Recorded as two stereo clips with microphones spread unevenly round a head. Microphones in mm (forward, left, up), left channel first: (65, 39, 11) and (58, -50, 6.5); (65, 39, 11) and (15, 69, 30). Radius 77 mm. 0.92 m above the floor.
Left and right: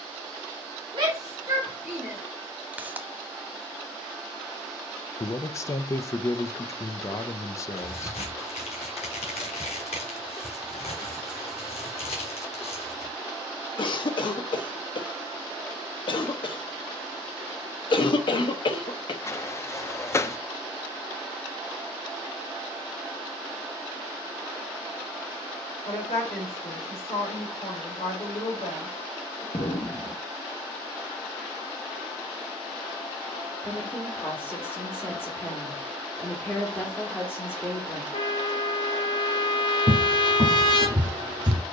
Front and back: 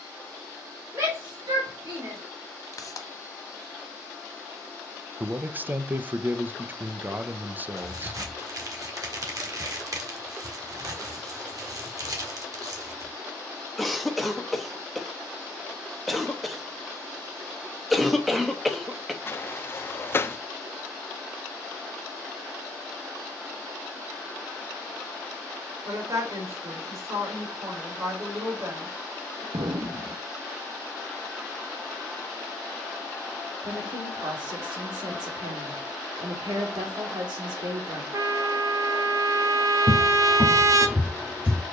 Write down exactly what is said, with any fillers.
To what extent they forgive is between God and themselves. But at that instant he saw in the corner by the little bell when the king cost sixteen cents a penny, and a pair of Bethel Hudson's Bay Drum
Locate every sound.
0.9 s a shout: 140° right, 1.9 m; by 2.2 s straight behind, 2.5 m
2.7 s a pop: 25° right, 1.6 m
5.2 s a man speaking: 85° left, 0.7 m
7.8 s a crack: 130° left, 1.6 m
13.8 s a cough: 55° left, 1.0 m
19.3 s a sliding door: 25° left, 0.6 m
25.9 s a woman speaking: 125° left, 3 m
29.5 s an explosion: 125° left, 1.2 m
33.6 s a woman speaking: 160° left, 2 m
38.1 s a trumpet: 115° left, 1.0 m
39.9 s a cupboard door: 145° right, 0.9 m